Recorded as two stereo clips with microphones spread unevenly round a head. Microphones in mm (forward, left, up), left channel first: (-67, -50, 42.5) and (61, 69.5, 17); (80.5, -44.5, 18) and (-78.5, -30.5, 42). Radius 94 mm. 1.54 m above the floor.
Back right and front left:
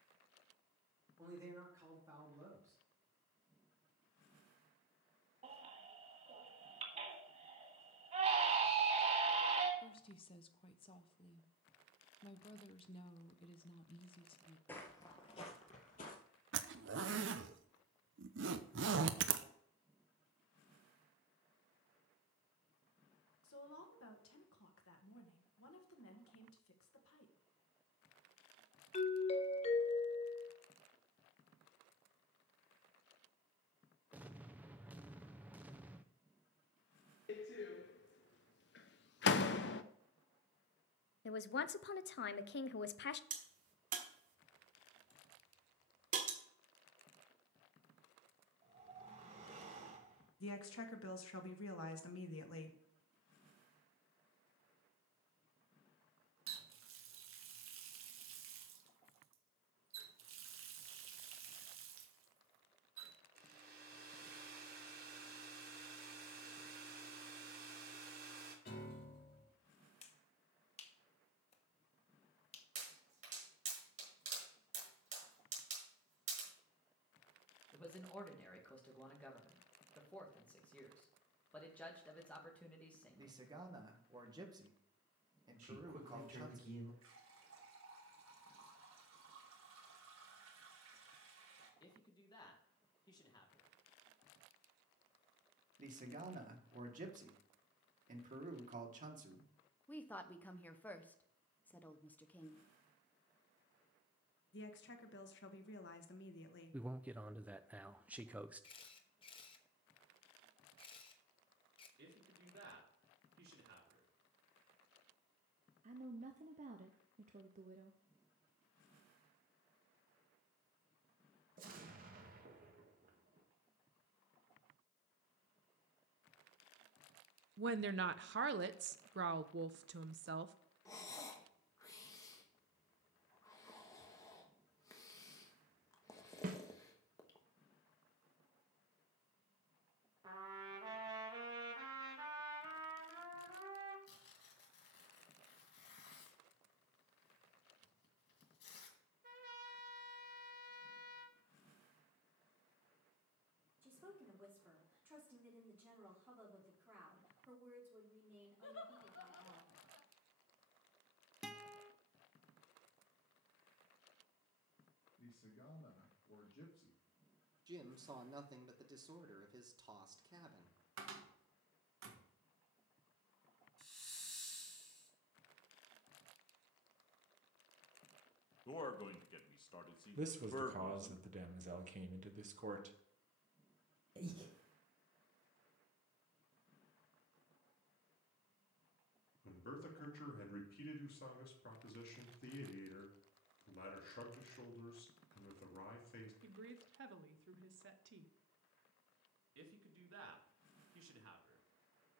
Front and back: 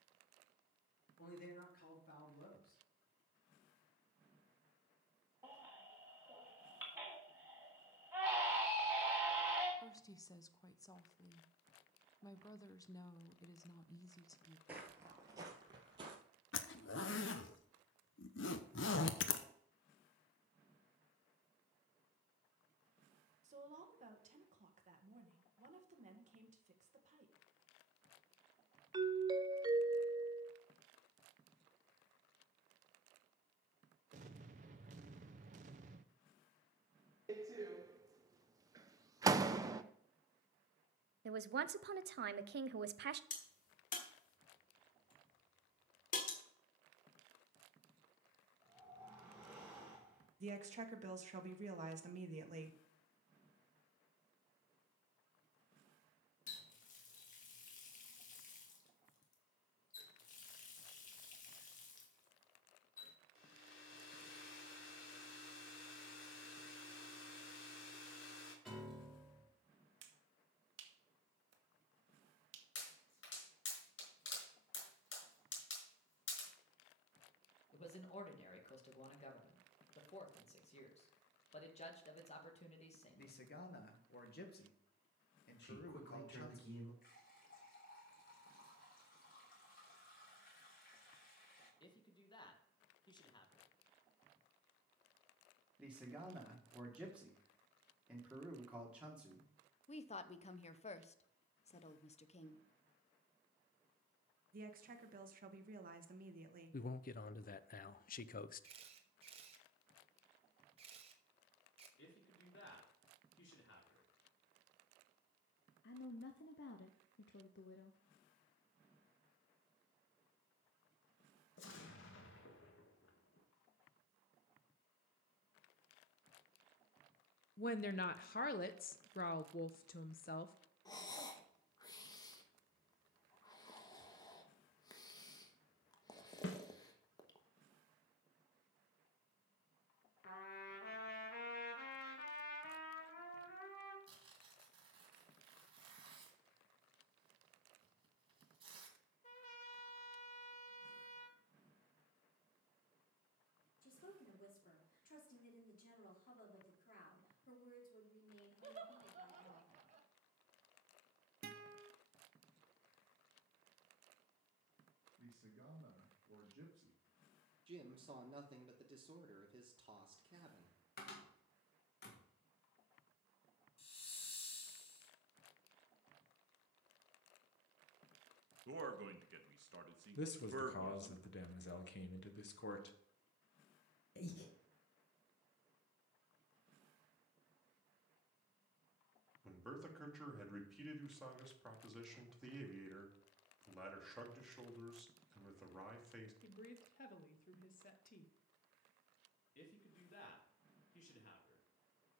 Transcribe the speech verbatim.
Only they are not called found loaves. First he says quite softly, "My brothers know it is not easy to be good." So along about ten o'clock that morning, one of the men came to fix the pipe. There was once upon a time a king who was passionate. The exchequer bills shall be realized immediately. It was an ordinary Costaguana government, the fourth in six years, but it judged of its opportunities singly. The Sagana, or Gypsy, in Peru called Chunski. If he could do that, he should have it. The Sagana, or Gypsy, in Peru called Chansu. We thought we'd come here first, said old Mister King. The exchequer bills shall be realized immediately. We won't get onto that now, she coaxed. If you could do that, you should have her. I know nothing about it, retorted the widow. When they're not harlots, growled Wolf to himself. She spoke in a whisper, trusting that in the general hubbub of the crowd, her words would remain unheeded by all. The Sagana, or Gypsy. Jim saw nothing but the disorder of his tossed cabin. You're going to get me started seeing this was the cause that the Demoiselle came into this court. When Bertha Kircher had repeated Usaga's proposition to the aviator, the latter shrugged his shoulders, and with a wry face, he breathed heavily through his set teeth. If you could do that, you should have her.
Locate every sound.
1.2 s a man speaking: 30° right, 3.5 m
5.4 s a baby crying: 100° left, 2 m
9.8 s a woman speaking: 75° right, 0.9 m
14.7 s footsteps: 155° right, 1.6 m; by 16.2 s 145° right, 2.5 m
16.5 s a zipper: 15° left, 0.7 m
23.4 s a woman speaking: 140° right, 2.0 m
28.9 s a doorbell: 130° right, 0.7 m
34.1 s an explosion: 125° left, 0.6 m
37.3 s a door slam: 120° right, 0.6 m
41.2 s a man speaking: 165° right, 0.7 m
43.3 s a crack: 15° left, 1.3 m
48.6 s a whoosh: 90° left, 2 m
50.4 s a woman speaking: 140° right, 1.7 m
56.5 s a running tap: 45° left, 1.1 m
63.4 s a hair dryer: straight ahead, 2 m
68.7 s a piano: 95° right, 5 m
70.0 s a finger snap: 170° left, 1.2 m
72.8 s a pop: 10° right, 5.5 m
77.7 s a man speaking: 55° right, 2 m
83.2 s a man speaking: 25° right, 1.8 m
85.6 s a man speaking: 5° right, 5.5 m
87.0 s a running tap: 40° left, 3 m
91.8 s a man speaking: 70° right, 1.9 m
95.8 s a man speaking: 90° left, 1.7 m
99.9 s a woman speaking: 55° right, 0.8 m
104.5 s a woman speaking: 160° right, 1.3 m
106.7 s a man speaking: 40° right, 0.6 m
108.6 s a camera shutter: 170° right, 0.9 m
112.0 s a man speaking: 10° left, 4 m
115.8 s a woman speaking: 5° right, 0.8 m
121.6 s an explosion: 5° right, 1.4 m
127.6 s a woman speaking: 30° left, 0.5 m
130.8 s breathing: 75° right, 1.0 m
136.4 s a snare drum: 5° right, 1.1 m
140.2 s a trumpet: 25° right, 2.5 m
144.1 s tearing paper: 140° right, 2.5 m
149.2 s a trumpet: 30° left, 1.3 m
153.8 s a woman speaking: 40° right, 4 m
158.6 s laughter: 145° right, 0.8 m
161.4 s a guitar: 130° left, 0.7 m
165.2 s a man speaking: 175° right, 1.7 m
167.7 s a man speaking: 115° left, 1.3 m
171.0 s a cupboard door: 30° left, 1.7 m
173.8 s a hiss: 55° right, 2 m
178.7 s a man speaking: 165° left, 1.1 m
180.2 s a man speaking: 5° right, 1.3 m
184.2 s breathing: 20° right, 1.7 m
189.4 s a man speaking: 100° right, 3 m
196.4 s a woman speaking: 35° left, 1.1 m
199.6 s a man speaking: 50° left, 1.9 m